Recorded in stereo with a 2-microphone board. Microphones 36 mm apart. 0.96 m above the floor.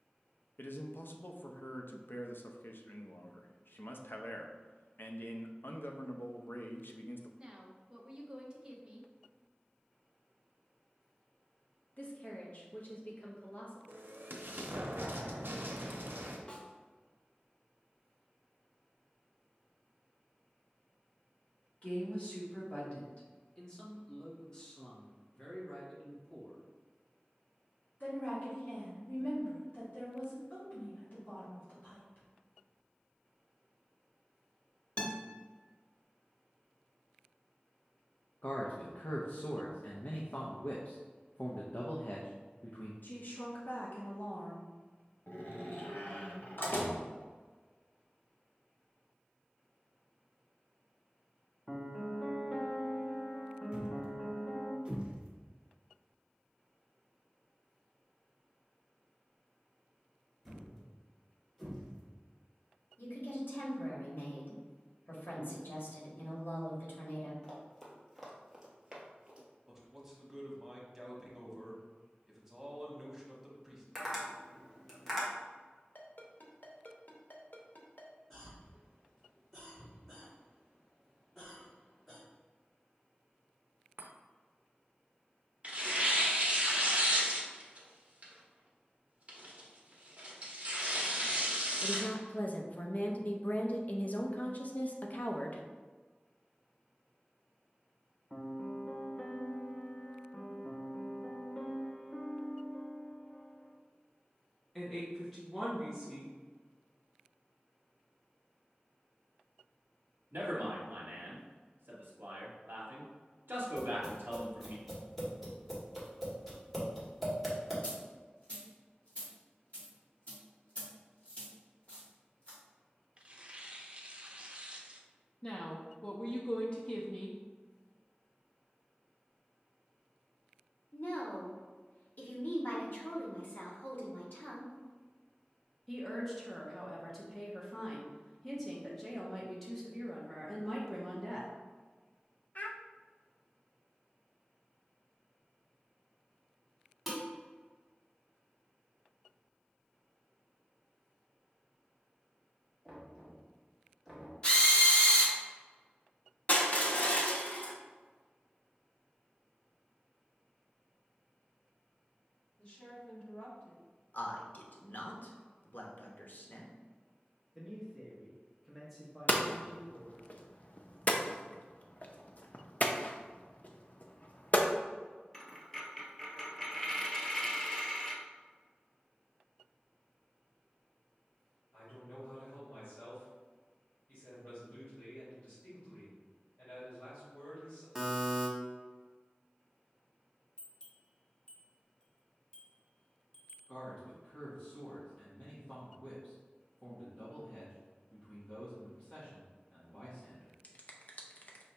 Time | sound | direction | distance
0.6 | a man speaking | 70° left (ahead or behind) | 0.5 m
7.4 | a woman speaking | 25° right (ahead or behind) | 0.8 m
12.0 | a woman speaking | 40° left (ahead or behind) | 1.1 m
13.9 | an explosion | 75° right (ahead or behind) | 0.7 m
16.5 | a snare drum | 30° left (ahead or behind) | 0.7 m
21.8 | a woman speaking | 35° left (ahead or behind) | 1.8 m
23.6 | a man speaking | 20° left (ahead or behind) | 1.3 m
28.0 | a woman speaking | 55° left (ahead or behind) | 1.6 m
35.0 | a guitar | 30° left (ahead or behind) | 0.9 m
38.4 | a man speaking | 55° left (ahead or behind) | 0.6 m
43.0 | a woman speaking | 55° left (ahead or behind) | 0.8 m
45.3 | a door slam | 70° left (ahead or behind) | 1.1 m
51.7 | a piano | 15° left (ahead or behind) | 0.6 m
53.7 | a thud | 30° right (ahead or behind) | 0.7 m
60.5 | a thud | centre (ahead or behind) | 1.7 m
63.0 | a woman speaking | 70° left (ahead or behind) | 1.5 m
67.4 | running footsteps | 15° left (ahead or behind) | 1.6 m
69.7 | a man speaking | 10° right (ahead or behind) | 1.0 m
74.0 | tapping | centre (ahead or behind) | 1.3 m
76.0 | a ringtone | 60° left (ahead or behind) | 0.8 m
78.3 | a cough | 15° left (ahead or behind) | 1.8 m
84.0 | a chime | 65° right (ahead or behind) | 0.6 m
85.6 | tearing paper | 40° right (ahead or behind) | 1.2 m
91.8 | a woman speaking | 45° left (ahead or behind) | 0.6 m
98.3 | a piano | 20° left (ahead or behind) | 0.5 m
104.8 | a woman speaking | 5° left (ahead or behind) | 0.9 m
110.3 | a man speaking | 70° right (ahead or behind) | 1.2 m
113.8 | tapping | 5° left (ahead or behind) | 1.6 m
117.8 | a dropped coin | 35° left (ahead or behind) | 1.5 m
123.2 | tearing paper | 30° right (ahead or behind) | 0.5 m
125.4 | a woman speaking | 30° left (ahead or behind) | 0.5 m
130.9 | a woman speaking | 55° left (ahead or behind) | 1.7 m
135.9 | a woman speaking | 5° left (ahead or behind) | 0.8 m
142.6 | a child speaking | 40° left (ahead or behind) | 0.6 m
147.1 | dishes clattering | 5° right (ahead or behind) | 1.8 m
152.8 | knocking | 5° left (ahead or behind) | 1.5 m
154.4 | a drill | 25° left (ahead or behind) | 1.0 m
156.5 | crushing | 45° left (ahead or behind) | 0.7 m
162.6 | a woman speaking | 30° left (ahead or behind) | 1.6 m
164.1 | a man speaking | 55° left (ahead or behind) | 0.8 m
167.6 | a man speaking | 5° right (ahead or behind) | 1.0 m
169.3 | hammering | 45° left (ahead or behind) | 0.5 m
175.3 | a dropped coin | 10° left (ahead or behind) | 1.0 m
181.7 | a man speaking | 55° left (ahead or behind) | 2.0 m
187.9 | a buzzer | 10° right (ahead or behind) | 0.9 m
190.6 | a bell | 20° left (ahead or behind) | 0.9 m
193.7 | a man speaking | 35° left (ahead or behind) | 1.6 m
200.6 | a finger snap | 45° left (ahead or behind) | 0.6 m